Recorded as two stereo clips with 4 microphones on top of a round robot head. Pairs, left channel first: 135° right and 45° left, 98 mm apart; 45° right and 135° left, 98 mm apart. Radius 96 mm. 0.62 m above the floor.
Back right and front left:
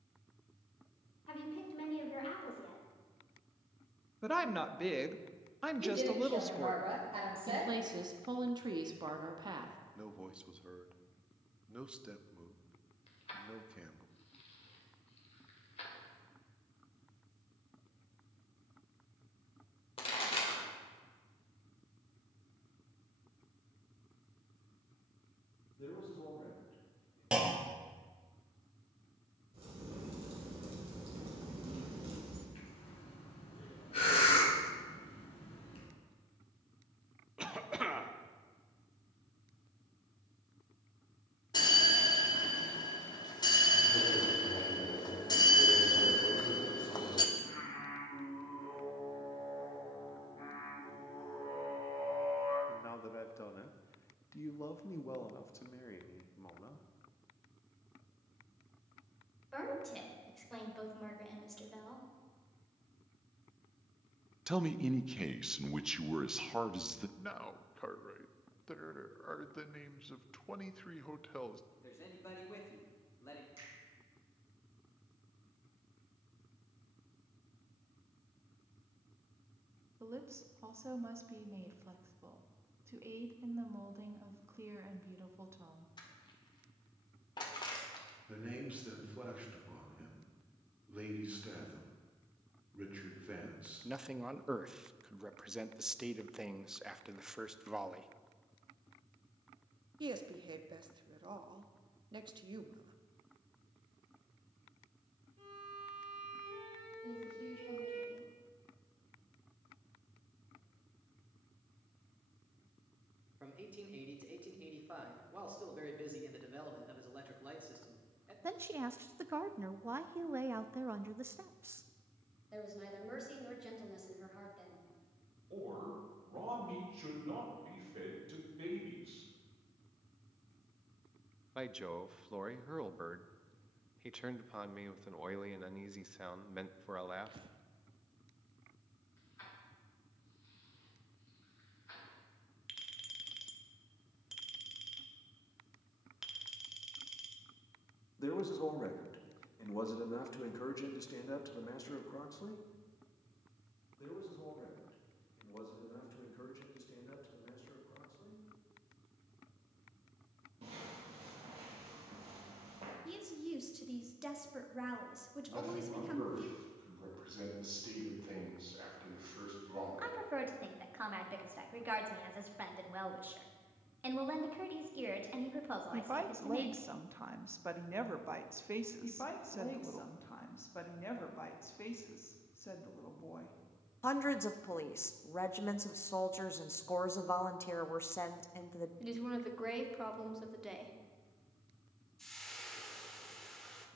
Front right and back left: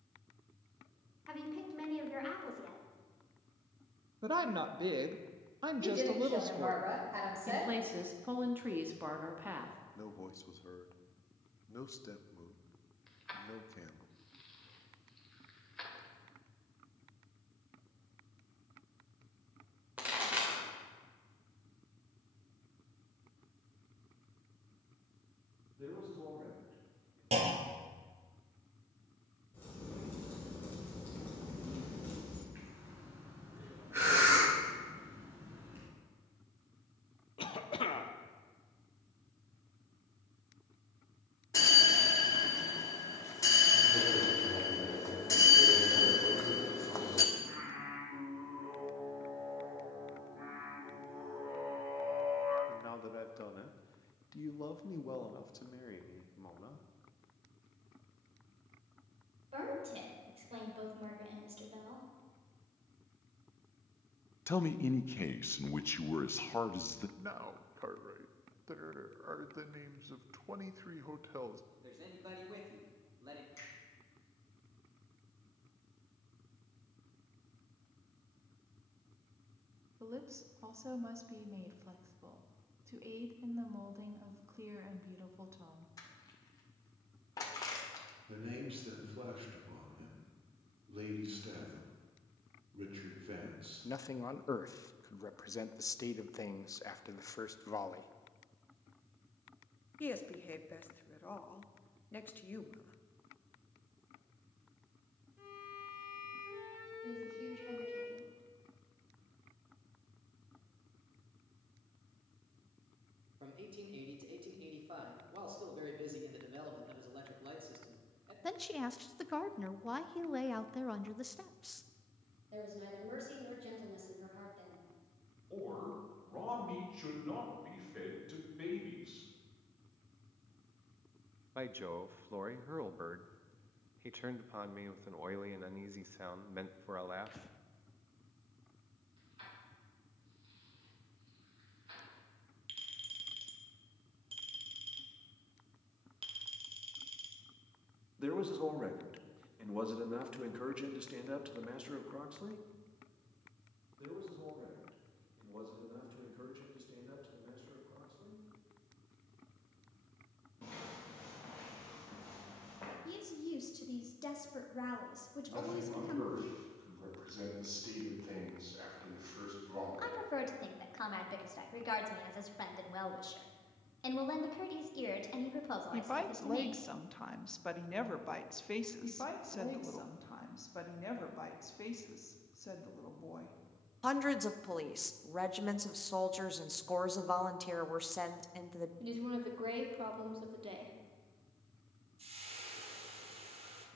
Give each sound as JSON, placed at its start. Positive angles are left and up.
{"t": 1.3, "sound": "a woman speaking", "azimuth_deg": -145, "distance_m": 3.0}
{"t": 4.2, "sound": "a woman speaking", "azimuth_deg": 135, "distance_m": 0.8}
{"t": 5.8, "sound": "a woman speaking", "azimuth_deg": 70, "distance_m": 3.0}
{"t": 7.5, "sound": "a woman speaking", "azimuth_deg": 70, "distance_m": 1.1}
{"t": 9.9, "sound": "a man speaking", "azimuth_deg": -25, "distance_m": 0.8}
{"t": 13.1, "sound": "keys jangling", "azimuth_deg": -130, "distance_m": 2.0}
{"t": 20.0, "sound": "a pop", "azimuth_deg": -150, "distance_m": 3.0}
{"t": 25.8, "sound": "a man speaking", "azimuth_deg": -155, "distance_m": 6.0}
{"t": 27.3, "sound": "a clunk", "azimuth_deg": 125, "distance_m": 1.3}
{"t": 29.5, "sound": "a crack", "azimuth_deg": 25, "distance_m": 3.5}
{"t": 32.5, "sound": "breathing", "azimuth_deg": -160, "distance_m": 3.0}
{"t": 37.4, "sound": "a cough", "azimuth_deg": -35, "distance_m": 1.0}
{"t": 41.5, "sound": "a bell", "azimuth_deg": -100, "distance_m": 1.3}
{"t": 47.4, "sound": "singing", "azimuth_deg": -165, "distance_m": 4.5}
{"t": 52.7, "sound": "a man speaking", "azimuth_deg": -85, "distance_m": 0.8}
{"t": 59.5, "sound": "a woman speaking", "azimuth_deg": 140, "distance_m": 3.0}
{"t": 64.5, "sound": "a man speaking", "azimuth_deg": -30, "distance_m": 0.6}
{"t": 67.2, "sound": "a man speaking", "azimuth_deg": 145, "distance_m": 0.7}
{"t": 71.7, "sound": "a man speaking", "azimuth_deg": 170, "distance_m": 1.8}
{"t": 73.6, "sound": "a finger snap", "azimuth_deg": 15, "distance_m": 6.0}
{"t": 80.0, "sound": "a woman speaking", "azimuth_deg": 90, "distance_m": 1.3}
{"t": 86.0, "sound": "crushing", "azimuth_deg": -95, "distance_m": 2.0}
{"t": 88.3, "sound": "a man speaking", "azimuth_deg": 120, "distance_m": 2.5}
{"t": 93.8, "sound": "a man speaking", "azimuth_deg": -35, "distance_m": 0.6}
{"t": 100.0, "sound": "a woman speaking", "azimuth_deg": 20, "distance_m": 0.9}
{"t": 105.4, "sound": "a violin", "azimuth_deg": 60, "distance_m": 5.5}
{"t": 107.0, "sound": "a woman speaking", "azimuth_deg": -140, "distance_m": 3.0}
{"t": 113.4, "sound": "a man speaking", "azimuth_deg": 120, "distance_m": 2.0}
{"t": 118.4, "sound": "a woman speaking", "azimuth_deg": 45, "distance_m": 0.5}
{"t": 122.5, "sound": "a woman speaking", "azimuth_deg": 130, "distance_m": 3.0}
{"t": 125.5, "sound": "a man speaking", "azimuth_deg": 50, "distance_m": 4.0}
{"t": 131.6, "sound": "a man speaking", "azimuth_deg": 115, "distance_m": 0.6}
{"t": 137.3, "sound": "breathing", "azimuth_deg": 45, "distance_m": 0.6}
{"t": 139.2, "sound": "keys jangling", "azimuth_deg": 165, "distance_m": 5.5}
{"t": 142.7, "sound": "a clink", "azimuth_deg": 130, "distance_m": 1.0}
{"t": 148.2, "sound": "a man speaking", "azimuth_deg": -150, "distance_m": 1.4}
{"t": 154.0, "sound": "a man speaking", "azimuth_deg": 170, "distance_m": 3.5}
{"t": 160.6, "sound": "footsteps", "azimuth_deg": 25, "distance_m": 6.0}
{"t": 163.1, "sound": "a woman speaking", "azimuth_deg": -40, "distance_m": 1.3}
{"t": 165.5, "sound": "a man speaking", "azimuth_deg": 85, "distance_m": 4.0}
{"t": 170.0, "sound": "a woman speaking", "azimuth_deg": -20, "distance_m": 1.6}
{"t": 175.9, "sound": "a woman speaking", "azimuth_deg": 25, "distance_m": 0.8}
{"t": 179.0, "sound": "a woman speaking", "azimuth_deg": -85, "distance_m": 1.2}
{"t": 184.0, "sound": "a woman speaking", "azimuth_deg": -135, "distance_m": 0.7}
{"t": 189.0, "sound": "a woman speaking", "azimuth_deg": 130, "distance_m": 1.6}
{"t": 192.2, "sound": "frying", "azimuth_deg": 140, "distance_m": 1.2}